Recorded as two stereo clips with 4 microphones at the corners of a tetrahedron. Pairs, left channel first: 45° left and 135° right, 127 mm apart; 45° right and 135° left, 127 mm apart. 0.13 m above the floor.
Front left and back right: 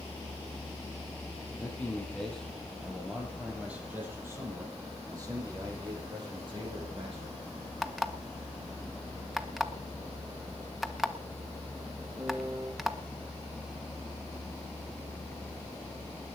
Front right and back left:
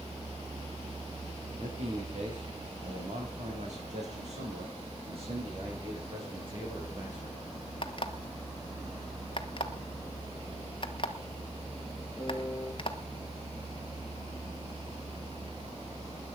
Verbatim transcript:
That being the case, I will modify my suggestion somewhat and send the idea to President Taylor of Baxter.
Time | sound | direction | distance
1.6 | a man speaking | 125° left | 7 m
7.8 | an alarm clock | 45° right | 1.2 m
12.2 | a piano | 165° right | 8.5 m